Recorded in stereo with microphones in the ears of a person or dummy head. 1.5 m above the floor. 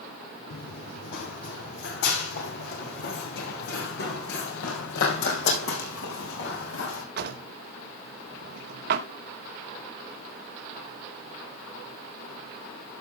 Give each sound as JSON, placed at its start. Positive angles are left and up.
{"t": 0.5, "sound": "running footsteps", "side_deg": 65, "distance_m": 3.5}
{"t": 7.2, "sound": "a drawer", "side_deg": -60, "distance_m": 1.9}